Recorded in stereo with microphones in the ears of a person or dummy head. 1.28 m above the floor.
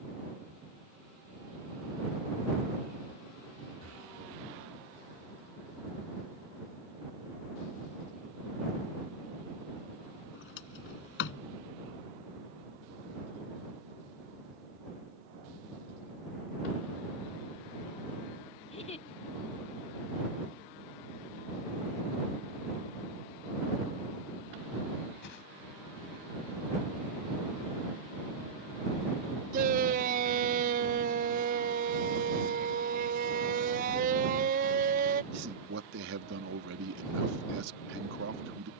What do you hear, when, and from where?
3.8 s breathing: 85° right
10.3 s a sliding door: 70° left (ahead or behind)
18.7 s a giggle: 35° left (ahead or behind)
25.2 s a whoosh: 75° left (ahead or behind)
29.5 s a shout: 55° right (ahead or behind)
35.3 s a man speaking: 65° right (ahead or behind)